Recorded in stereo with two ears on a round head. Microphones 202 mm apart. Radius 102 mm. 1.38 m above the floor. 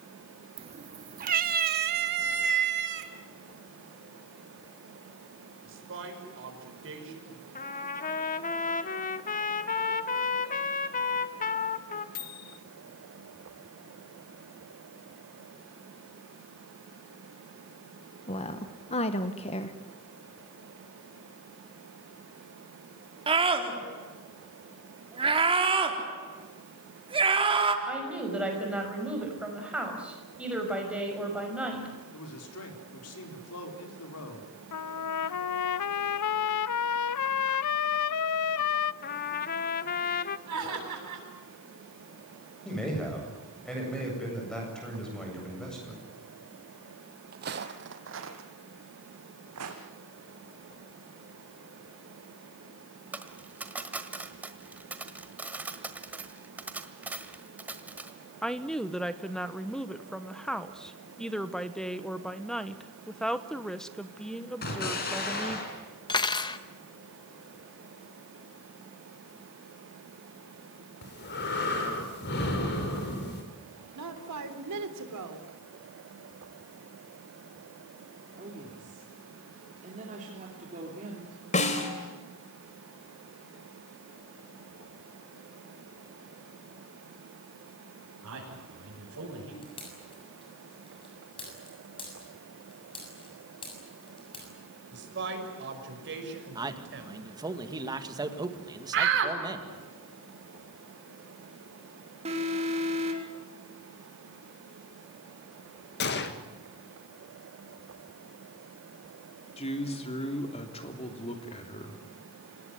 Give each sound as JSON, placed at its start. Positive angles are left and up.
{"t": 0.6, "sound": "a cat meowing", "side_deg": -25, "distance_m": 0.9}
{"t": 5.6, "sound": "a man speaking", "side_deg": -60, "distance_m": 6.5}
{"t": 7.5, "sound": "a trumpet", "side_deg": 35, "distance_m": 1.4}
{"t": 12.2, "sound": "a microwave", "side_deg": 40, "distance_m": 1.3}
{"t": 18.3, "sound": "a woman speaking", "side_deg": 25, "distance_m": 1.2}
{"t": 23.3, "sound": "a scream", "side_deg": -25, "distance_m": 4.0}
{"t": 27.9, "sound": "a woman speaking", "side_deg": -5, "distance_m": 6.0}
{"t": 32.1, "sound": "a man speaking", "side_deg": 75, "distance_m": 4.5}
{"t": 34.7, "sound": "a trumpet", "side_deg": 80, "distance_m": 0.5}
{"t": 39.0, "sound": "a trumpet", "side_deg": 35, "distance_m": 0.7}
{"t": 40.5, "sound": "laughter", "side_deg": -85, "distance_m": 8.0}
{"t": 42.6, "sound": "a man speaking", "side_deg": 5, "distance_m": 8.0}
{"t": 47.3, "sound": "footsteps", "side_deg": -40, "distance_m": 1.8}
{"t": 53.1, "sound": "a dropped coin", "side_deg": -5, "distance_m": 1.5}
{"t": 58.4, "sound": "a woman speaking", "side_deg": 5, "distance_m": 1.1}
{"t": 64.6, "sound": "an explosion", "side_deg": 45, "distance_m": 5.0}
{"t": 66.1, "sound": "cutlery clinking", "side_deg": 20, "distance_m": 0.9}
{"t": 71.0, "sound": "breathing", "side_deg": 50, "distance_m": 4.5}
{"t": 74.0, "sound": "a woman speaking", "side_deg": -75, "distance_m": 3.5}
{"t": 78.4, "sound": "a woman speaking", "side_deg": -30, "distance_m": 3.5}
{"t": 81.5, "sound": "a snare drum", "side_deg": 30, "distance_m": 3.5}
{"t": 88.2, "sound": "a man speaking", "side_deg": -70, "distance_m": 8.0}
{"t": 89.6, "sound": "a pop", "side_deg": 20, "distance_m": 7.0}
{"t": 94.9, "sound": "a man speaking", "side_deg": -55, "distance_m": 6.0}
{"t": 96.5, "sound": "a man speaking", "side_deg": -15, "distance_m": 2.0}
{"t": 98.9, "sound": "a shout", "side_deg": -50, "distance_m": 4.5}
{"t": 102.2, "sound": "an alarm", "side_deg": -25, "distance_m": 3.5}
{"t": 106.0, "sound": "a gunshot", "side_deg": 45, "distance_m": 2.0}
{"t": 109.6, "sound": "a man speaking", "side_deg": 25, "distance_m": 3.0}